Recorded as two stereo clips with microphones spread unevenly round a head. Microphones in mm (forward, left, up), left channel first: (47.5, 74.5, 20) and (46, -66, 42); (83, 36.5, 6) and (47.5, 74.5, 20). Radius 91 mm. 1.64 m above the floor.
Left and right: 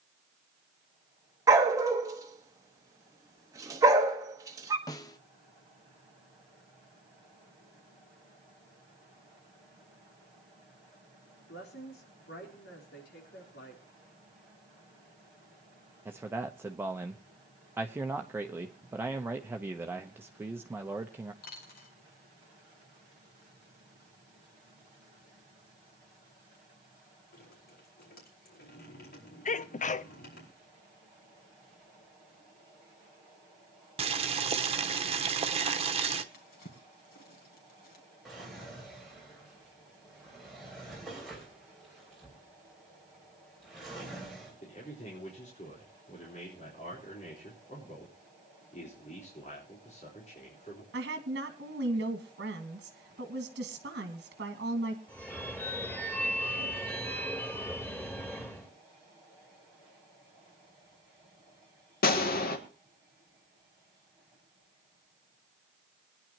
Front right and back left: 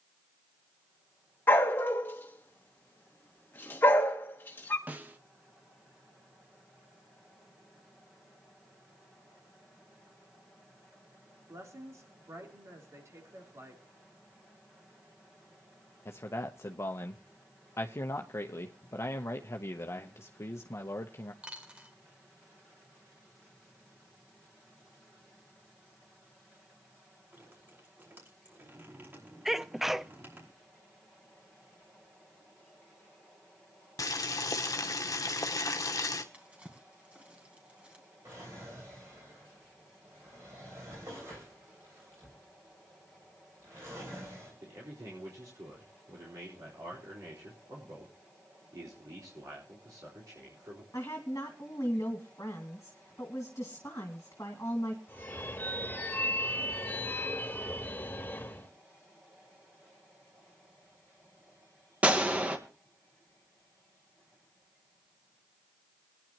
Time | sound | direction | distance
1.5 | a dog barking | 100° right | 1.1 m
4.9 | a snare drum | 165° left | 0.6 m
11.5 | a woman speaking | 110° left | 3.5 m
16.1 | a man speaking | 15° right | 0.9 m
21.4 | a dropped coin | 80° left | 2 m
27.3 | dripping | 85° left | 5 m
29.4 | a sneeze | 50° left | 0.7 m
34.0 | boiling | 45° right | 1.1 m
36.3 | a drawer | 80° left | 3 m
38.2 | a drawer | straight behind | 3 m
44.6 | a man speaking | 140° left | 4 m
50.9 | a woman speaking | 120° right | 2 m
55.1 | a phone ringing | 10° left | 3 m
62.0 | a gunshot | 75° left | 1.7 m